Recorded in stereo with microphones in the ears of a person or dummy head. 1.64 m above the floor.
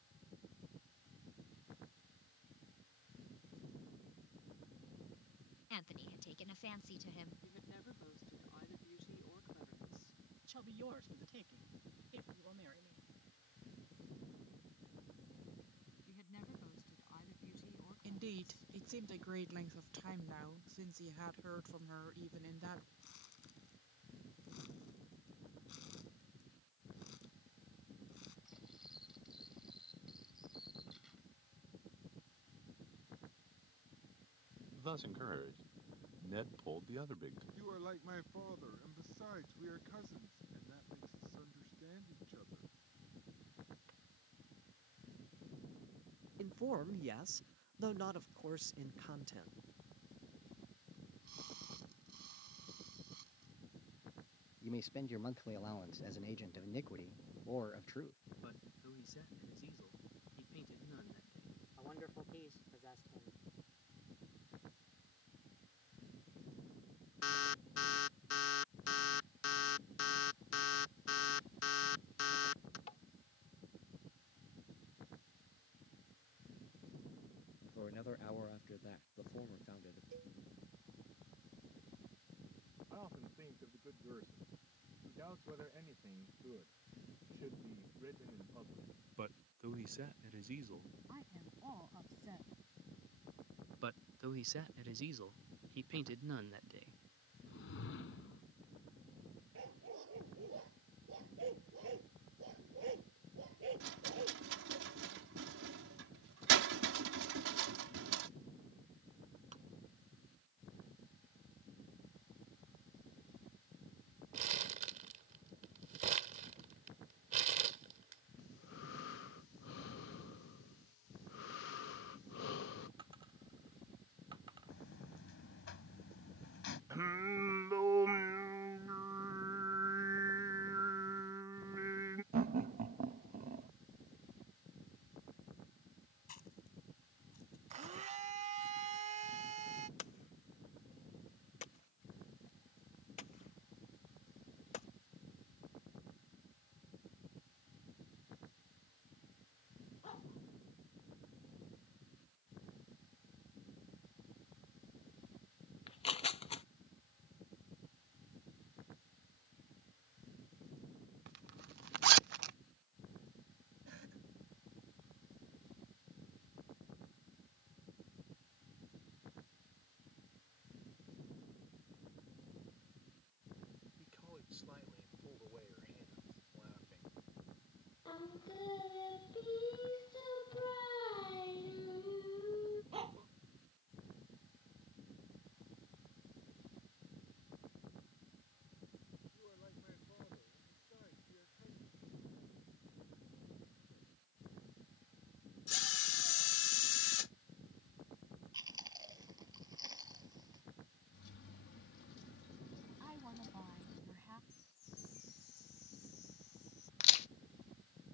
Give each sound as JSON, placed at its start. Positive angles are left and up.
{"t": 5.7, "sound": "a woman speaking", "side_deg": 70}
{"t": 7.4, "sound": "a woman speaking", "side_deg": 70}
{"t": 10.4, "sound": "a woman speaking", "side_deg": -70}
{"t": 16.1, "sound": "a woman speaking", "side_deg": 50}
{"t": 18.0, "sound": "a woman speaking", "side_deg": -75}
{"t": 23.0, "sound": "crumpling", "side_deg": 75}
{"t": 28.4, "sound": "cutlery clinking", "side_deg": -5}
{"t": 34.8, "sound": "a man speaking", "side_deg": -25}
{"t": 37.5, "sound": "a man speaking", "side_deg": -70}
{"t": 43.9, "sound": "a drawer", "side_deg": -65}
{"t": 46.4, "sound": "a man speaking", "side_deg": -60}
{"t": 50.9, "sound": "a splash", "side_deg": -55}
{"t": 54.6, "sound": "a man speaking", "side_deg": 20}
{"t": 58.4, "sound": "a man speaking", "side_deg": 80}
{"t": 61.8, "sound": "a man speaking", "side_deg": 10}
{"t": 67.2, "sound": "an alarm", "side_deg": 80}
{"t": 72.9, "sound": "tapping", "side_deg": 35}
{"t": 77.6, "sound": "a man speaking", "side_deg": 50}
{"t": 80.1, "sound": "a cowbell", "side_deg": -75}
{"t": 82.9, "sound": "a man speaking", "side_deg": -20}
{"t": 89.2, "sound": "a man speaking", "side_deg": -45}
{"t": 91.1, "sound": "a woman speaking", "side_deg": -20}
{"t": 93.8, "sound": "a man speaking", "side_deg": -70}
{"t": 97.5, "sound": "a whoosh", "side_deg": 65}
{"t": 99.5, "sound": "a dog barking", "side_deg": -75}
{"t": 103.8, "sound": "a rattle", "side_deg": -75}
{"t": 109.5, "sound": "a clap", "side_deg": -40}
{"t": 114.3, "sound": "crumpling", "side_deg": -40}
{"t": 118.4, "sound": "breathing", "side_deg": 65}
{"t": 123.0, "sound": "a dropped coin", "side_deg": -25}
{"t": 124.7, "sound": "a buzzer", "side_deg": 70}
{"t": 126.9, "sound": "singing", "side_deg": -20}
{"t": 132.3, "sound": "laughter", "side_deg": -45}
{"t": 136.3, "sound": "chewing", "side_deg": 50}
{"t": 137.7, "sound": "a blender", "side_deg": -40}
{"t": 140.0, "sound": "hammering", "side_deg": 40}
{"t": 150.0, "sound": "a dog barking", "side_deg": 40}
{"t": 155.9, "sound": "tearing paper", "side_deg": 35}
{"t": 161.3, "sound": "a zipper", "side_deg": -60}
{"t": 163.8, "sound": "a cough", "side_deg": -85}
{"t": 174.0, "sound": "a man speaking", "side_deg": -5}
{"t": 178.1, "sound": "singing", "side_deg": 25}
{"t": 182.9, "sound": "a dog barking", "side_deg": -30}
{"t": 189.3, "sound": "a man speaking", "side_deg": 55}
{"t": 195.7, "sound": "a drill", "side_deg": 80}
{"t": 198.5, "sound": "chewing", "side_deg": -25}
{"t": 201.1, "sound": "keys jangling", "side_deg": 55}
{"t": 203.0, "sound": "a woman speaking", "side_deg": -10}
{"t": 204.5, "sound": "a chime", "side_deg": 55}
{"t": 207.0, "sound": "a crack", "side_deg": 40}